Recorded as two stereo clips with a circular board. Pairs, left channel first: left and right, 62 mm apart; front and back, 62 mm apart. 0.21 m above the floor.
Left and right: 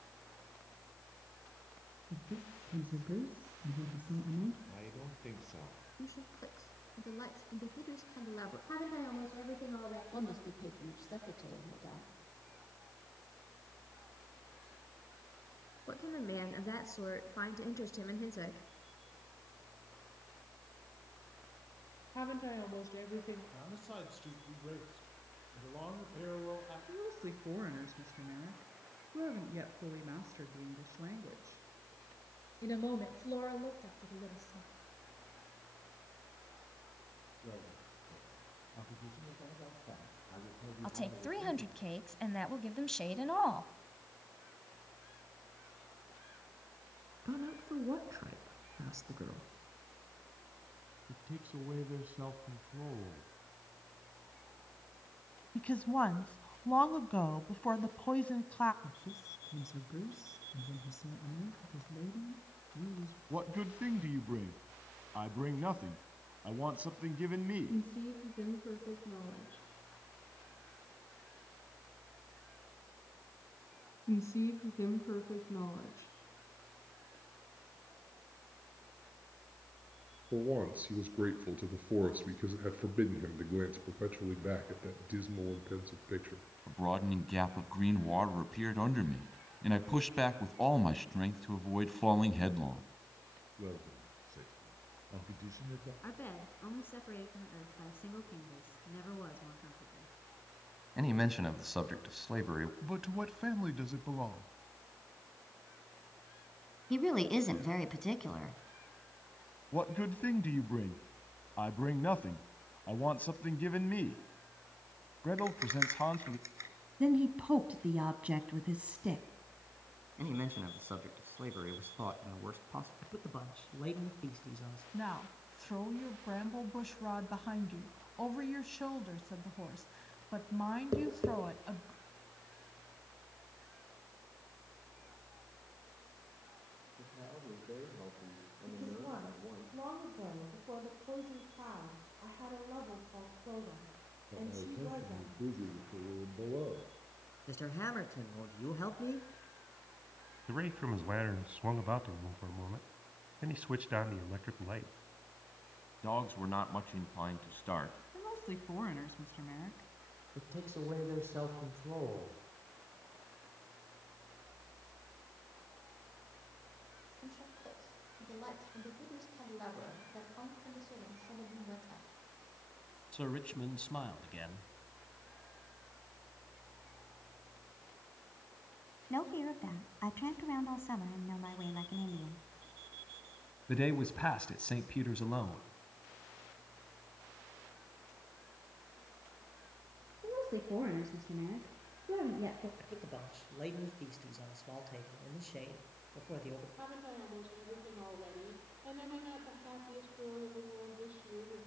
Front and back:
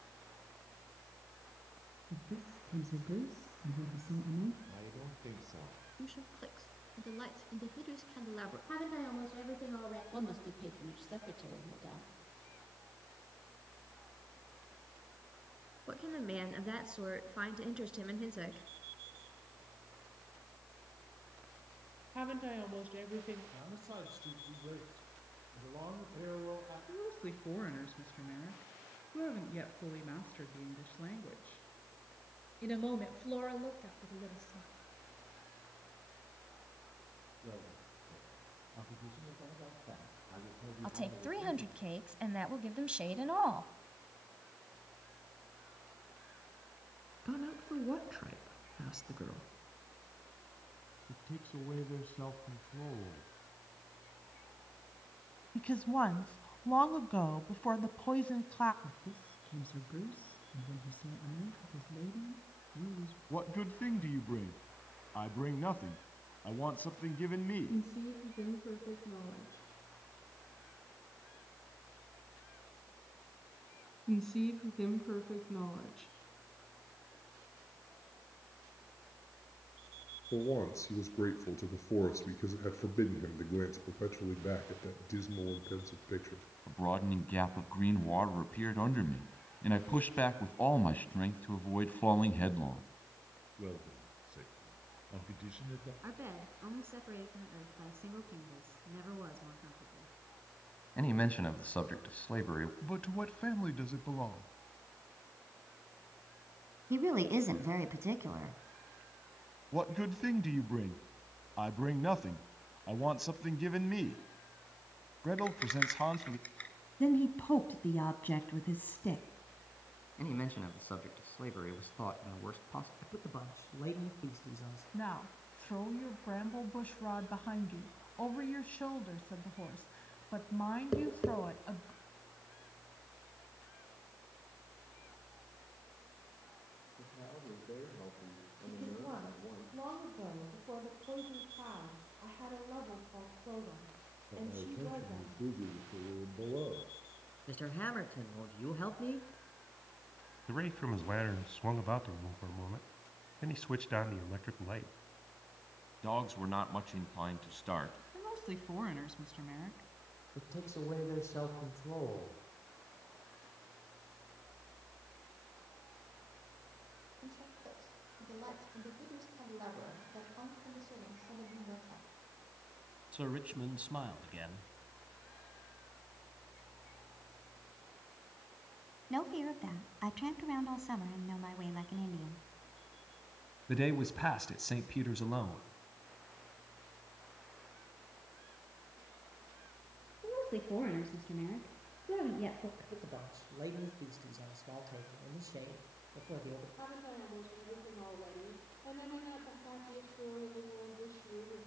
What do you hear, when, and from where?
2.1 s a woman speaking: 150° right, 4 m; by 4.6 s 155° right, 3 m
4.7 s a man speaking: 175° right, 4.5 m
6.0 s a woman speaking: 85° left, 2.5 m
8.7 s a woman speaking: 70° left, 3.5 m
10.1 s a woman speaking: 90° left, 8.5 m
15.9 s a woman speaking: 110° left, 2.5 m
22.1 s a woman speaking: 115° left, 4 m
23.5 s a man speaking: straight behind, 5.5 m
26.9 s a woman speaking: 60° right, 3.5 m
32.6 s a woman speaking: 80° left, 4 m
37.4 s a man speaking: 120° left, 6.5 m
40.8 s a woman speaking: 155° left, 1.0 m
47.2 s a woman speaking: 100° right, 2 m
51.1 s a man speaking: 45° right, 1.4 m
55.5 s a woman speaking: 45° left, 1.1 m
58.8 s a woman speaking: 65° left, 3 m
63.3 s a man speaking: 40° right, 1.2 m
67.7 s a woman speaking: 30° left, 3 m
74.1 s a woman speaking: 80° left, 2 m
80.3 s a man speaking: 30° right, 3 m
86.7 s a man speaking: 5° left, 1.4 m
93.6 s a man speaking: 105° right, 3 m
96.0 s a woman speaking: 135° left, 3 m
101.0 s a man speaking: 10° right, 1.6 m
102.8 s a man speaking: 20° right, 1.1 m
106.9 s a woman speaking: 170° left, 1.7 m
109.7 s a man speaking: 95° left, 1.0 m
115.4 s a rattle: 65° right, 1.8 m
117.0 s a woman speaking: 35° right, 1.3 m
120.2 s a man speaking: 50° right, 1.7 m
123.0 s a man speaking: 20° left, 1.7 m
124.9 s a woman speaking: 5° left, 1.2 m
130.9 s tapping: 95° right, 3 m
137.0 s a man speaking: 20° right, 6 m
138.7 s a woman speaking: 125° right, 6.5 m
144.3 s a man speaking: 125° right, 4 m
147.5 s a man speaking: 60° left, 2.5 m
150.5 s a man speaking: 55° right, 1.1 m
156.0 s a man speaking: 90° left, 1.1 m
158.1 s a woman speaking: 110° left, 1.7 m
160.3 s a man speaking: 45° right, 7.5 m
167.2 s a woman speaking: straight behind, 9.5 m
173.1 s a man speaking: 140° left, 1.4 m
179.1 s a woman speaking: 100° left, 1.9 m
183.7 s a man speaking: 80° left, 1.2 m
190.2 s a woman speaking: 70° right, 3.5 m
192.8 s a man speaking: 175° left, 5 m
196.8 s a woman speaking: 30° right, 8 m